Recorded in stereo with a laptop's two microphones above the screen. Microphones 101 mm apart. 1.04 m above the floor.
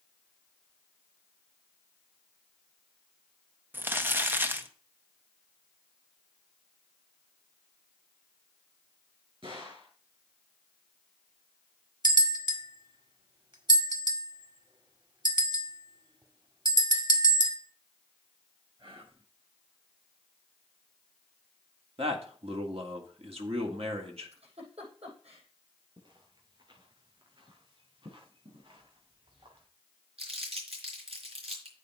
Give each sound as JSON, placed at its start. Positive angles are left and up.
{"t": 3.7, "sound": "crumpling", "side_deg": -20, "distance_m": 0.6}
{"t": 9.4, "sound": "a gunshot", "side_deg": -60, "distance_m": 5.0}
{"t": 12.0, "sound": "a bell", "side_deg": -45, "distance_m": 1.8}
{"t": 18.8, "sound": "whispering", "side_deg": -65, "distance_m": 4.5}
{"t": 22.0, "sound": "a man speaking", "side_deg": -70, "distance_m": 1.7}
{"t": 24.3, "sound": "a giggle", "side_deg": -80, "distance_m": 7.5}
{"t": 26.0, "sound": "footsteps", "side_deg": -50, "distance_m": 5.0}
{"t": 30.2, "sound": "crumpling", "side_deg": -80, "distance_m": 4.0}